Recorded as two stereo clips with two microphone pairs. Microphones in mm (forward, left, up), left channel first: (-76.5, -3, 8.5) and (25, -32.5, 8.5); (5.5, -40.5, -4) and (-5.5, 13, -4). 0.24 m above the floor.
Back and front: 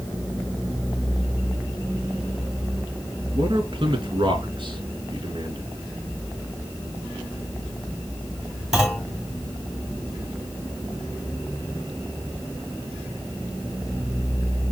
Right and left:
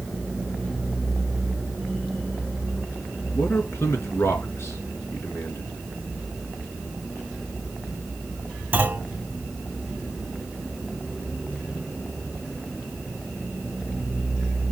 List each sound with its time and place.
3.4 s a man speaking: 50° right, 2.5 m
8.7 s a clunk: 60° left, 1.9 m